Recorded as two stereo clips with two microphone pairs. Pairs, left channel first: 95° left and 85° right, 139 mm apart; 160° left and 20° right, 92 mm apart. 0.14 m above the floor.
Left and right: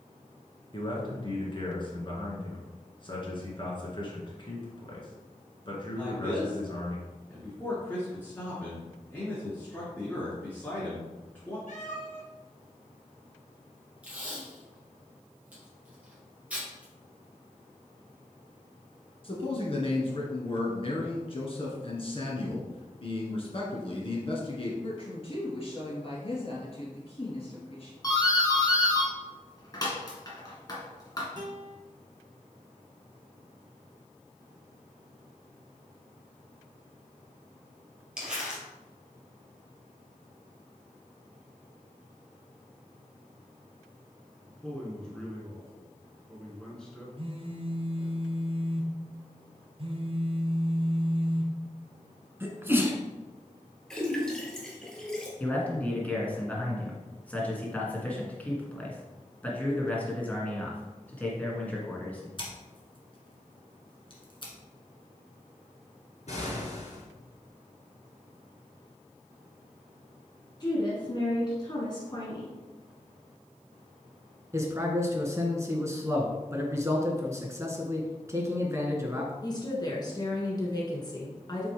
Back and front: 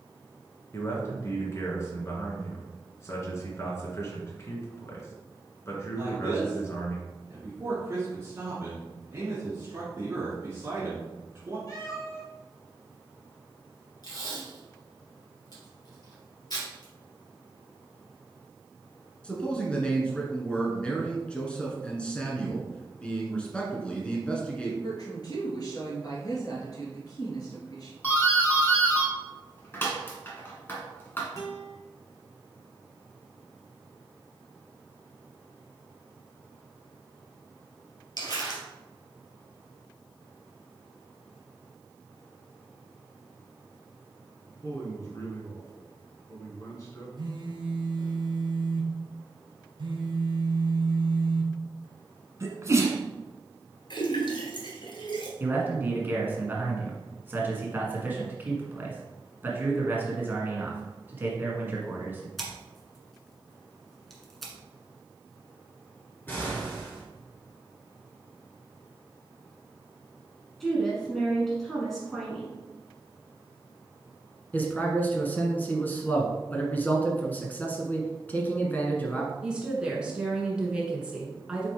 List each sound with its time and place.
0.7 s a man speaking: 125° left, 2 m
6.0 s a man speaking: 25° left, 2 m
11.7 s a cat meowing: 115° left, 2.5 m
14.0 s tape being pulled: 165° right, 3 m
19.2 s a man speaking: 90° left, 1.7 m
24.8 s a woman speaking: 130° left, 3 m
28.0 s a doorbell: 120° left, 1.8 m
31.4 s a guitar: 140° right, 2 m
38.2 s crumpling: 165° right, 2 m
44.5 s a man speaking: 175° left, 1.8 m
47.2 s a phone buzzing: 40° right, 1.2 m
52.4 s a sneeze: 25° right, 1.2 m
53.9 s a splash: straight behind, 1.5 m
55.4 s a man speaking: 25° left, 1.6 m
62.4 s scissors: 75° left, 1.5 m
66.3 s an explosion: 95° left, 2 m
70.6 s a woman speaking: 75° left, 1.3 m
74.5 s a man speaking: 140° right, 1.3 m
79.4 s a woman speaking: 55° left, 1.8 m